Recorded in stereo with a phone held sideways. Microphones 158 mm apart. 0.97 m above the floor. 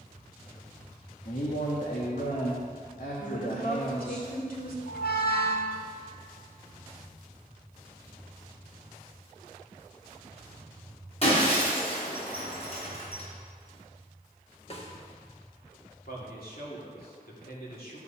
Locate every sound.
1.2 s a man speaking: 70° left (ahead or behind), 1.3 m
3.2 s a woman speaking: 65° left (ahead or behind), 2.5 m
4.9 s a squeak: 75° left (ahead or behind), 1.1 m
11.2 s breaking glass: 40° left (ahead or behind), 4 m
14.7 s a snare drum: 40° left (ahead or behind), 1.3 m
16.1 s a man speaking: 75° left (ahead or behind), 2.5 m